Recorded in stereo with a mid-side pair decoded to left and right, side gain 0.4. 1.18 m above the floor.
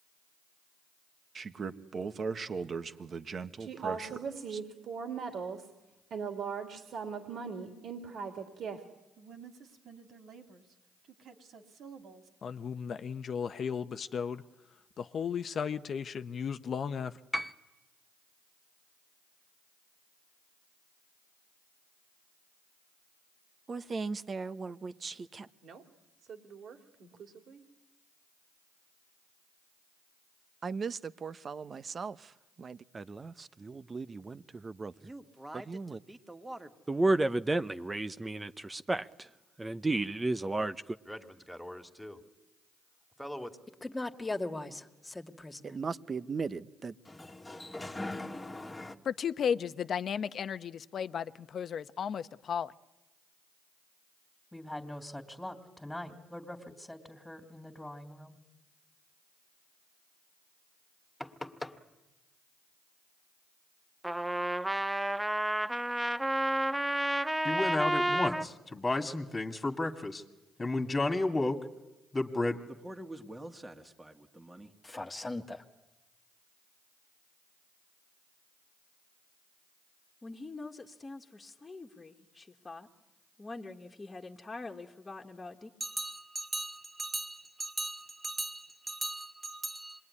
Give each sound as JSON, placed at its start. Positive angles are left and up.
{"t": 1.4, "sound": "a man speaking", "azimuth_deg": -45, "distance_m": 1.7}
{"t": 3.6, "sound": "a woman speaking", "azimuth_deg": -70, "distance_m": 3.0}
{"t": 9.2, "sound": "a woman speaking", "azimuth_deg": -70, "distance_m": 3.5}
{"t": 12.4, "sound": "a man speaking", "azimuth_deg": 55, "distance_m": 0.8}
{"t": 17.3, "sound": "a piano", "azimuth_deg": 5, "distance_m": 1.3}
{"t": 23.7, "sound": "a woman speaking", "azimuth_deg": -40, "distance_m": 1.2}
{"t": 25.6, "sound": "a woman speaking", "azimuth_deg": -70, "distance_m": 3.0}
{"t": 30.6, "sound": "a woman speaking", "azimuth_deg": -45, "distance_m": 0.8}
{"t": 32.9, "sound": "a man speaking", "azimuth_deg": -35, "distance_m": 0.8}
{"t": 35.0, "sound": "a man speaking", "azimuth_deg": -15, "distance_m": 2.5}
{"t": 36.9, "sound": "a man speaking", "azimuth_deg": -20, "distance_m": 0.8}
{"t": 41.0, "sound": "a man speaking", "azimuth_deg": 0, "distance_m": 2.5}
{"t": 43.7, "sound": "a woman speaking", "azimuth_deg": 15, "distance_m": 2.0}
{"t": 45.6, "sound": "a man speaking", "azimuth_deg": -40, "distance_m": 0.9}
{"t": 47.0, "sound": "a sliding door", "azimuth_deg": 15, "distance_m": 2.0}
{"t": 49.0, "sound": "a woman speaking", "azimuth_deg": 55, "distance_m": 0.9}
{"t": 54.5, "sound": "a woman speaking", "azimuth_deg": 5, "distance_m": 3.0}
{"t": 61.2, "sound": "knocking", "azimuth_deg": 10, "distance_m": 2.0}
{"t": 64.0, "sound": "a trumpet", "azimuth_deg": -10, "distance_m": 0.8}
{"t": 67.5, "sound": "a man speaking", "azimuth_deg": 25, "distance_m": 2.0}
{"t": 72.7, "sound": "a man speaking", "azimuth_deg": -15, "distance_m": 2.0}
{"t": 74.8, "sound": "a man speaking", "azimuth_deg": 20, "distance_m": 1.7}
{"t": 80.2, "sound": "a woman speaking", "azimuth_deg": 25, "distance_m": 1.9}
{"t": 85.8, "sound": "a bell", "azimuth_deg": -25, "distance_m": 1.8}